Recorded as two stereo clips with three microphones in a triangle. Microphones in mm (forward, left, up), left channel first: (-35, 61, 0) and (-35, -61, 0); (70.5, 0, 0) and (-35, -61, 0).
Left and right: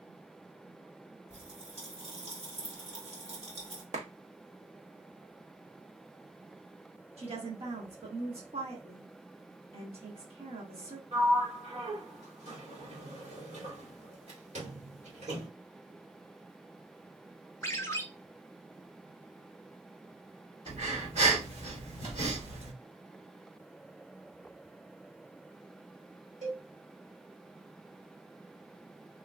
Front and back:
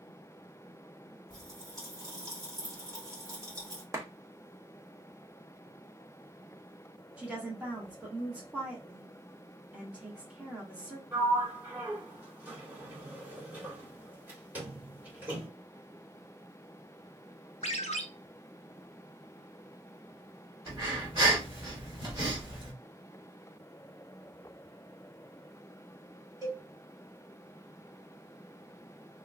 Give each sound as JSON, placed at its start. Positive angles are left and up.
{"t": 1.3, "sound": "a pop", "azimuth_deg": -90, "distance_m": 1.9}
{"t": 3.9, "sound": "a clap", "azimuth_deg": -85, "distance_m": 1.1}
{"t": 7.2, "sound": "a woman speaking", "azimuth_deg": -70, "distance_m": 1.4}
{"t": 11.1, "sound": "a sliding door", "azimuth_deg": -75, "distance_m": 2.0}
{"t": 17.6, "sound": "a ringtone", "azimuth_deg": 25, "distance_m": 0.7}
{"t": 20.7, "sound": "breathing", "azimuth_deg": -95, "distance_m": 2.0}
{"t": 26.4, "sound": "a cowbell", "azimuth_deg": -90, "distance_m": 2.0}